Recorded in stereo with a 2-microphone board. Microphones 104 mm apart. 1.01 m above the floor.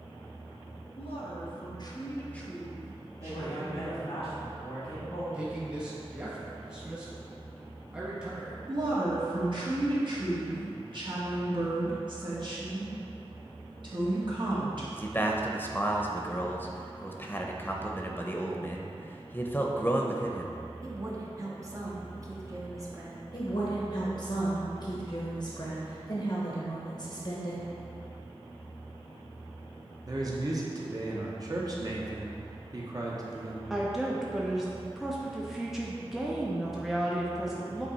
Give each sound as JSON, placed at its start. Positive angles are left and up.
{"t": 1.0, "sound": "a woman speaking", "side_deg": 65, "distance_m": 1.6}
{"t": 3.2, "sound": "a man speaking", "side_deg": 70, "distance_m": 1.7}
{"t": 5.3, "sound": "a man speaking", "side_deg": -20, "distance_m": 1.1}
{"t": 8.7, "sound": "a woman speaking", "side_deg": -50, "distance_m": 1.6}
{"t": 14.9, "sound": "a man speaking", "side_deg": 20, "distance_m": 0.5}
{"t": 20.8, "sound": "a woman speaking", "side_deg": -30, "distance_m": 0.9}
{"t": 23.3, "sound": "a woman speaking", "side_deg": 45, "distance_m": 1.0}
{"t": 30.1, "sound": "a man speaking", "side_deg": -35, "distance_m": 0.9}
{"t": 33.7, "sound": "a woman speaking", "side_deg": -5, "distance_m": 0.6}